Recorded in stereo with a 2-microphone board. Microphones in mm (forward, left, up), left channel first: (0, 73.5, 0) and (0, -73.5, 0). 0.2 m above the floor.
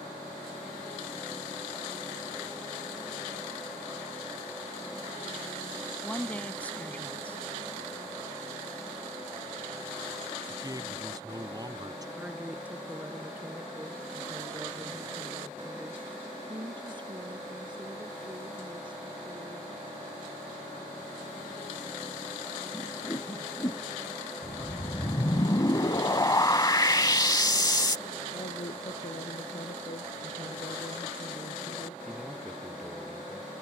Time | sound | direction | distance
6.0 | a woman speaking | 10° left (ahead or behind) | ?
10.5 | a man speaking | 30° right (ahead or behind) | ?
12.2 | a woman speaking | 15° right (ahead or behind) | ?
16.5 | a woman speaking | 35° right (ahead or behind) | ?
22.7 | a whoosh | 25° left (ahead or behind) | ?
24.4 | a whoosh | 30° left (ahead or behind) | ?
28.3 | a woman speaking | 60° left (ahead or behind) | ?
32.1 | a man speaking | centre (ahead or behind) | ?